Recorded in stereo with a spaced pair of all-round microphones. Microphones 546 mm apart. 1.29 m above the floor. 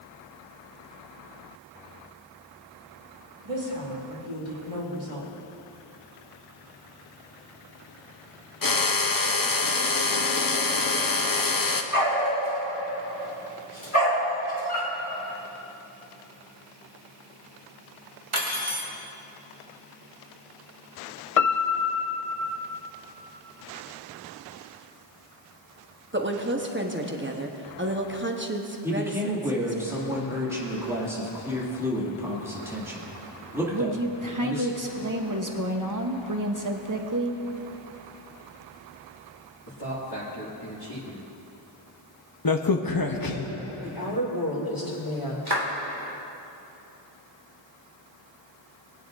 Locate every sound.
3.4 s a woman speaking: 85° right, 2.5 m
8.6 s a drill: 40° left (ahead or behind), 0.7 m
11.9 s a dog barking: 70° left (ahead or behind), 3 m
18.3 s cutlery clinking: 60° right (ahead or behind), 1.5 m
21.4 s a piano: 80° left, 0.7 m
26.1 s a woman speaking: 20° right (ahead or behind), 0.9 m
28.8 s a man speaking: 5° right (ahead or behind), 2.5 m
33.7 s a woman speaking: 35° right (ahead or behind), 0.9 m
39.7 s a man speaking: 45° left (ahead or behind), 2 m
42.5 s a crack: 40° left (ahead or behind), 0.7 m
43.8 s a woman speaking: 40° left (ahead or behind), 2.5 m
45.5 s a clap: 55° right (ahead or behind), 4 m